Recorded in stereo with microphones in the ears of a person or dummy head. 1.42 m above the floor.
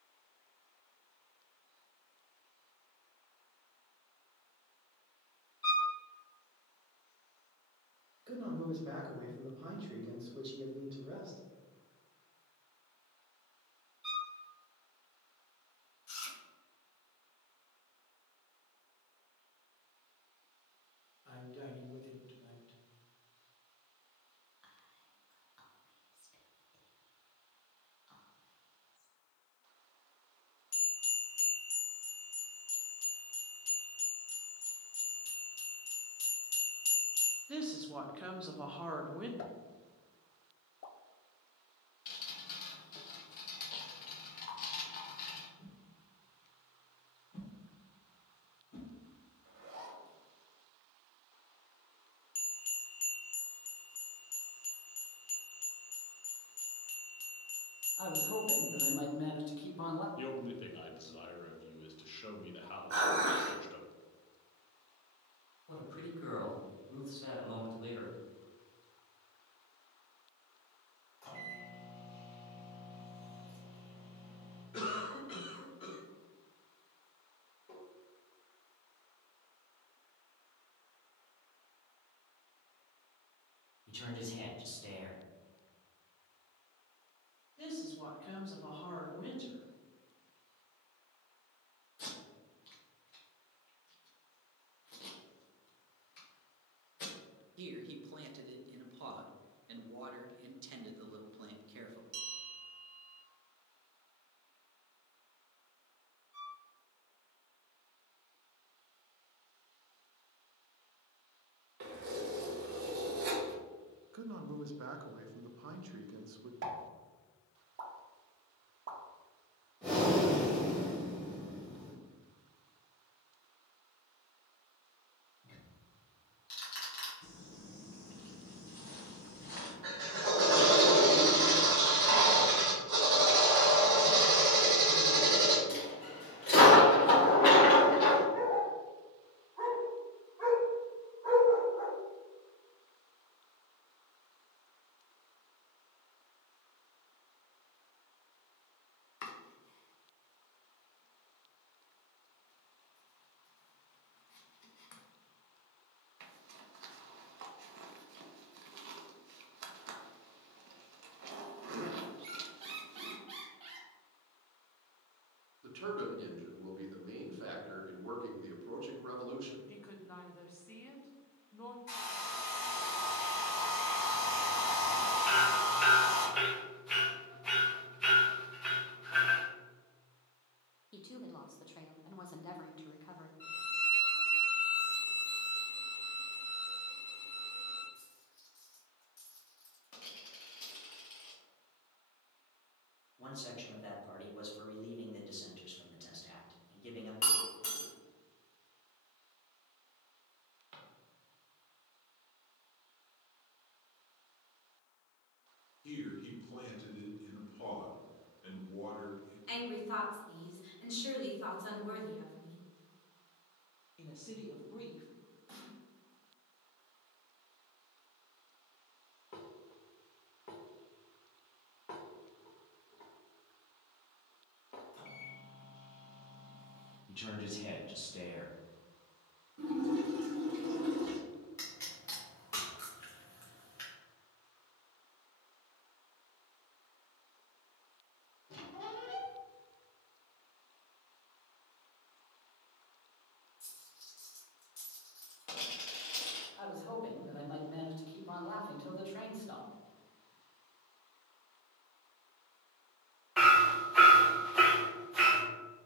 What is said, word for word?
Goodman moved his back away from the pine tree against which he had leaned to rest. I'm dining with him tonight. I will always be with you. Always. This is what comes of a hard winter. I was hoping that I might manage to keep on lucky. The only thing I desire of you is to show me the house I searched over. What a pretty girl, Ruth said a moment later. He turned his head to stare. This is what comes of a hard winter. Here he planted it in a pot and watered and tended the little plant carefully. Goodman moved his back away from the pine tree against which... The turbine engine will be the main factor in working the approaching revolution. He could neither see it nor... He too had lost the trail and was endeavoring to recover it. One section of that party was for relieving the dissenters from the Test Act and giving up... Here he planted it in a pot and watered it. Angry thoughts these, and surely thoughts unworthy of me. In a city of grief, he turned his head to stare. I was hoping that I might manage to keep on laughing till the train stopped.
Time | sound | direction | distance
5.6 | a violin | 25° left (ahead or behind) | 1.2 m
8.3 | a man speaking | 20° right (ahead or behind) | 1.1 m
14.0 | a violin | 5° right (ahead or behind) | 0.9 m
16.1 | chewing | 80° left | 0.9 m
21.2 | a man speaking | 55° left (ahead or behind) | 1.7 m
24.6 | whispering | 5° right (ahead or behind) | 1.4 m
30.7 | a bell | 85° left | 1.8 m
37.5 | a woman speaking | 5° right (ahead or behind) | 0.6 m
39.4 | a pop | 80° left | 0.5 m
42.0 | dripping | 40° left (ahead or behind) | 0.6 m
45.6 | a whoosh | 45° left (ahead or behind) | 1.2 m
49.5 | a zipper | 65° right (ahead or behind) | 0.7 m
52.4 | a bell | 40° left (ahead or behind) | 0.5 m
58.0 | a man speaking | 65° left (ahead or behind) | 0.8 m
60.2 | a man speaking | 30° left (ahead or behind) | 0.7 m
62.9 | dishes clattering | 70° right (ahead or behind) | 1.2 m
65.7 | a man speaking | 85° left | 1.8 m
71.2 | a microwave | 10° left (ahead or behind) | 1.8 m
74.7 | a cough | 30° left (ahead or behind) | 1.7 m
77.7 | tapping | 30° left (ahead or behind) | 0.9 m
83.9 | a man speaking | 65° left (ahead or behind) | 1.2 m
87.6 | a woman speaking | 35° left (ahead or behind) | 1.3 m
92.0 | tape being pulled | 45° left (ahead or behind) | 0.7 m
97.6 | a man speaking | 65° right (ahead or behind) | 0.5 m
102.1 | a bell | 45° right (ahead or behind) | 0.8 m
106.3 | a violin | 75° left (ahead or behind) | 1.7 m
111.8 | keys jangling | 50° right (ahead or behind) | 0.6 m
114.1 | a man speaking | 65° right (ahead or behind) | 0.5 m
116.6 | a pop | 60° right (ahead or behind) | 0.7 m
119.8 | breathing | centre (ahead or behind) | 1.4 m
125.4 | ticking | 50° left (ahead or behind) | 1.4 m
127.2 | crumpling | 50° left (ahead or behind) | 1.9 m
129.8 | a drill | 55° right (ahead or behind) | 1.2 m
135.7 | a dropped coin | 40° left (ahead or behind) | 1.2 m
138.3 | a dog barking | 10° left (ahead or behind) | 1.3 m
149.2 | chopping | 55° left (ahead or behind) | 0.8 m
156.2 | a zipper | 60° right (ahead or behind) | 0.5 m
162.2 | a squeak | 30° right (ahead or behind) | 0.9 m
165.6 | a man speaking | 75° right (ahead or behind) | 0.9 m
169.7 | a woman speaking | 10° left (ahead or behind) | 0.6 m
171.9 | a hair dryer | 65° left (ahead or behind) | 1.4 m
175.3 | hammering | centre (ahead or behind) | 0.6 m
180.9 | a woman speaking | 25° left (ahead or behind) | 0.5 m
183.4 | a violin | 10° left (ahead or behind) | 1.4 m
187.9 | a dropped coin | 45° left (ahead or behind) | 1.2 m
193.2 | a man speaking | 35° left (ahead or behind) | 1.8 m
197.2 | breaking glass | 35° left (ahead or behind) | 1.3 m
200.7 | a drawer | 45° right (ahead or behind) | 0.7 m
205.8 | a man speaking | 75° left (ahead or behind) | 1.6 m
209.5 | a woman speaking | 60° left (ahead or behind) | 1.8 m
214.0 | a woman speaking | 25° left (ahead or behind) | 0.6 m
215.5 | a snare drum | 10° right (ahead or behind) | 1.6 m
219.3 | dishes clattering | 40° left (ahead or behind) | 1.0 m
224.9 | a microwave | 40° left (ahead or behind) | 1.3 m
227.1 | a man speaking | 35° left (ahead or behind) | 0.5 m
229.6 | a splash | 70° right (ahead or behind) | 1.2 m
231.6 | a pop | 15° left (ahead or behind) | 0.9 m
238.5 | a squeak | 55° left (ahead or behind) | 1.6 m
243.6 | a dropped coin | 40° left (ahead or behind) | 0.9 m
246.6 | a man speaking | 40° left (ahead or behind) | 1.9 m
253.4 | hammering | 5° right (ahead or behind) | 0.6 m